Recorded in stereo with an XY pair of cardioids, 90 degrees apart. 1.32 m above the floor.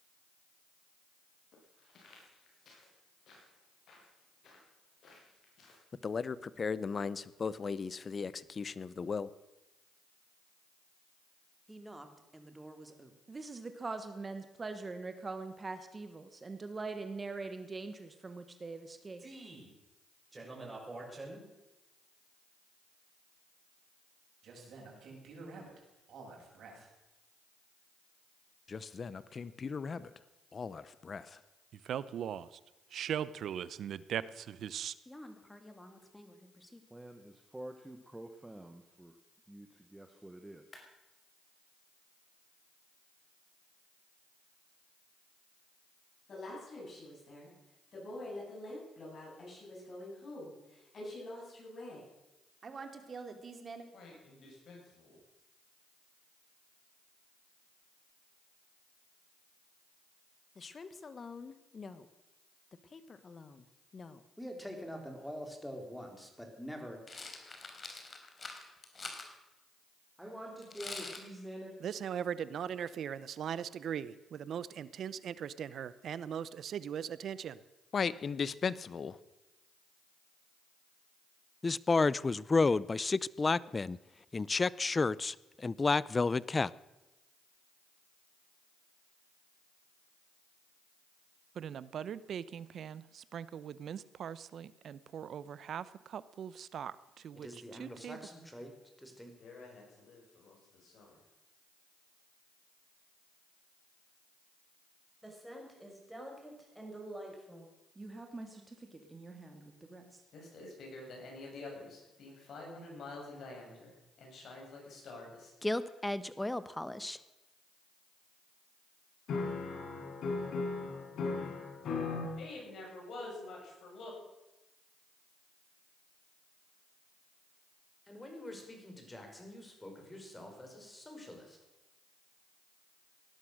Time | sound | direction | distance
1.5 | footsteps | 60° left | 6 m
5.9 | a man speaking | 40° left | 0.8 m
11.7 | a woman speaking | 15° right | 2.5 m
13.3 | a woman speaking | 30° right | 1.5 m
19.2 | a man speaking | 20° right | 7 m
24.4 | a man speaking | 70° right | 6.5 m
28.7 | a man speaking | 40° left | 0.7 m
31.7 | a man speaking | 70° right | 0.8 m
35.0 | a woman speaking | 10° left | 2.5 m
36.9 | a man speaking | 10° right | 1.3 m
40.7 | a clap | 25° left | 4.5 m
46.3 | a woman speaking | 45° left | 9 m
52.6 | a woman speaking | 45° right | 3 m
53.9 | a man speaking | 60° left | 6 m
60.5 | a woman speaking | 40° left | 1.4 m
64.4 | a man speaking | straight ahead | 3.5 m
67.1 | a rattle | 35° left | 3 m
70.2 | a woman speaking | 5° right | 3.5 m
71.8 | a man speaking | 65° right | 0.8 m
77.9 | a man speaking | 45° left | 0.8 m
81.6 | a man speaking | 25° left | 0.5 m
91.5 | a woman speaking | 65° right | 0.7 m
97.3 | a man speaking | straight ahead | 4 m
99.4 | a man speaking | 60° left | 7.5 m
105.2 | a woman speaking | 5° right | 6.5 m
108.0 | a woman speaking | 20° right | 2 m
110.3 | a man speaking | 60° left | 8 m
115.6 | a woman speaking | 10° left | 1.1 m
119.3 | a piano | 65° left | 4.5 m
122.4 | a woman speaking | 65° left | 9 m
128.1 | a man speaking | 15° left | 5.5 m